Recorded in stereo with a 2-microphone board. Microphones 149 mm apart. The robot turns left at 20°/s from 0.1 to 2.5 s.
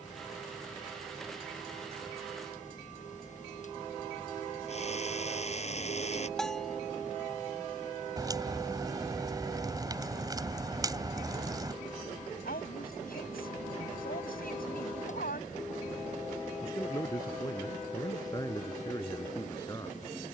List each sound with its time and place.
4.7 s a drill: 45° left (ahead or behind)
6.4 s a bell: 5° left (ahead or behind)
8.2 s a crack: 25° right (ahead or behind)
12.4 s a woman speaking: 85° left
16.6 s a man speaking: 25° left (ahead or behind)